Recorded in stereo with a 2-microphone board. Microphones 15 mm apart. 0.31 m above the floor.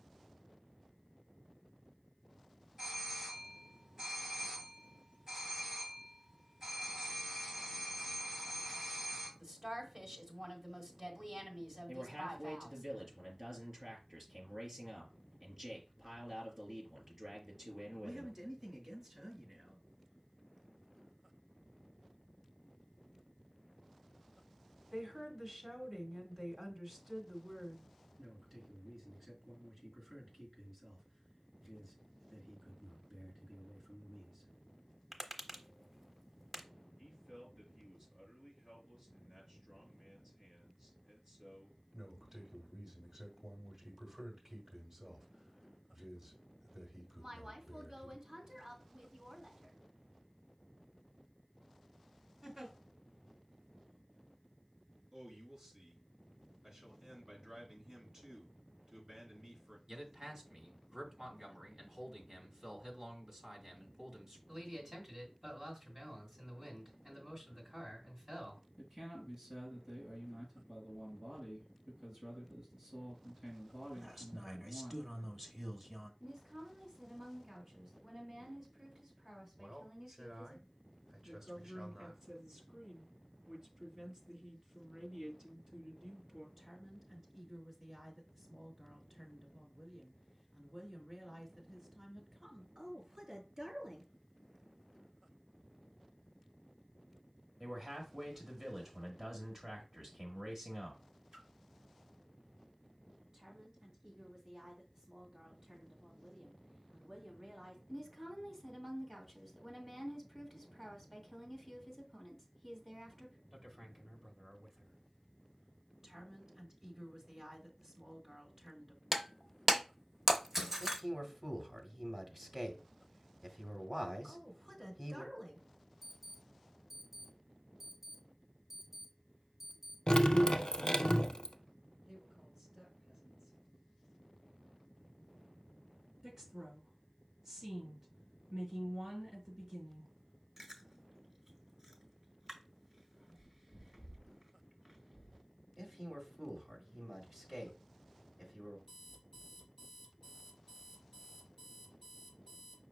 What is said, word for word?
The starfish is one of the most deadly enemies of these bivalves. They were halfway to the village when a dozen tractors came racing up, and Jake piled out of the lead one to drag the two in with him. We haven't done anything against her, you know. They heard the shouting and they understood the word. No particular reason except one which he preferred to keep to himself, which is that he could not bear to be away from Louise. He felt that he was utterly helpless in that strong man's hands, and so... No particular reason except one which he preferred to keep to himself, which is that he could My not wife bear will go to... and hunt her up with your letter. Oh, you will see. I shall end by driving him, too, to abandon me for... Yet it passed me, gripped Montgomery, and holding him, fell headlong beside him and pulled him... The lady attempted it, but lost her balance in the wind and the motion of the car, and fell. It cannot be said that they are united by the one body, because rather does the soul contain the body... Last night I stood on those hills, yon... It is commonly said among the gauchos that when a man has proved his prowess by well, killing his... Well, said I, I trust we shall not... acts as a screen, which prevents the heat from radiating to the dew point. Determined and eager was the eye that the small girl turned upon William, and William realized that his time had come. Oh, what a darling! They were halfway to the village when a dozen tractors came racing up. Determined and eager was the eye that the small girl turned upon William, and William realized... It is commonly said among the gauchos that when a man has proved his prowess by killing a few of his opponents, he is thereafter... Doctor Frank and her brother are with her. Determined and eager was the eye that the small girl turned upon... If he were foolhardy, he might escape. If he were wise... Oh, what a he darling! They were called steppe peasants. Sixth row. Seamed, making one at the beginning. If he were foolhardy, he might escape. If he were...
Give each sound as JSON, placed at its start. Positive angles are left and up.
{"t": 2.8, "sound": "a doorbell", "side_deg": -35, "distance_m": 2.5}
{"t": 9.4, "sound": "a woman speaking", "side_deg": -35, "distance_m": 1.5}
{"t": 11.9, "sound": "a man speaking", "side_deg": -15, "distance_m": 4.0}
{"t": 18.0, "sound": "a man speaking", "side_deg": -30, "distance_m": 3.5}
{"t": 24.9, "sound": "a woman speaking", "side_deg": -20, "distance_m": 2.0}
{"t": 28.2, "sound": "a man speaking", "side_deg": -10, "distance_m": 3.0}
{"t": 35.1, "sound": "tapping", "side_deg": -20, "distance_m": 0.7}
{"t": 37.0, "sound": "a man speaking", "side_deg": -35, "distance_m": 4.0}
{"t": 41.9, "sound": "a man speaking", "side_deg": -25, "distance_m": 1.4}
{"t": 47.2, "sound": "a woman speaking", "side_deg": -40, "distance_m": 2.0}
{"t": 52.4, "sound": "a giggle", "side_deg": -35, "distance_m": 2.0}
{"t": 55.1, "sound": "a man speaking", "side_deg": -40, "distance_m": 3.0}
{"t": 59.9, "sound": "a man speaking", "side_deg": -35, "distance_m": 2.0}
{"t": 64.5, "sound": "a man speaking", "side_deg": -20, "distance_m": 2.0}
{"t": 68.8, "sound": "a man speaking", "side_deg": -25, "distance_m": 4.0}
{"t": 74.0, "sound": "a man speaking", "side_deg": -10, "distance_m": 1.0}
{"t": 76.2, "sound": "a woman speaking", "side_deg": -20, "distance_m": 1.7}
{"t": 79.6, "sound": "a man speaking", "side_deg": -30, "distance_m": 1.3}
{"t": 81.2, "sound": "a woman speaking", "side_deg": -45, "distance_m": 2.5}
{"t": 86.6, "sound": "a woman speaking", "side_deg": 0, "distance_m": 1.4}
{"t": 92.8, "sound": "a woman speaking", "side_deg": -25, "distance_m": 4.0}
{"t": 97.6, "sound": "a man speaking", "side_deg": -25, "distance_m": 1.2}
{"t": 101.3, "sound": "a splash", "side_deg": -60, "distance_m": 1.4}
{"t": 103.3, "sound": "a woman speaking", "side_deg": -40, "distance_m": 1.8}
{"t": 107.9, "sound": "a woman speaking", "side_deg": -5, "distance_m": 2.0}
{"t": 113.5, "sound": "a man speaking", "side_deg": -20, "distance_m": 1.1}
{"t": 116.0, "sound": "a woman speaking", "side_deg": -35, "distance_m": 1.6}
{"t": 119.1, "sound": "breaking glass", "side_deg": -15, "distance_m": 0.6}
{"t": 120.8, "sound": "a man speaking", "side_deg": -15, "distance_m": 1.0}
{"t": 124.2, "sound": "a woman speaking", "side_deg": -10, "distance_m": 1.6}
{"t": 126.0, "sound": "an alarm", "side_deg": -20, "distance_m": 4.0}
{"t": 130.1, "sound": "dripping", "side_deg": 70, "distance_m": 0.6}
{"t": 132.1, "sound": "a woman speaking", "side_deg": -35, "distance_m": 4.0}
{"t": 136.2, "sound": "a woman speaking", "side_deg": -25, "distance_m": 3.5}
{"t": 140.6, "sound": "chewing", "side_deg": -30, "distance_m": 1.7}
{"t": 145.8, "sound": "a man speaking", "side_deg": -20, "distance_m": 1.8}
{"t": 148.9, "sound": "an alarm clock", "side_deg": -40, "distance_m": 4.0}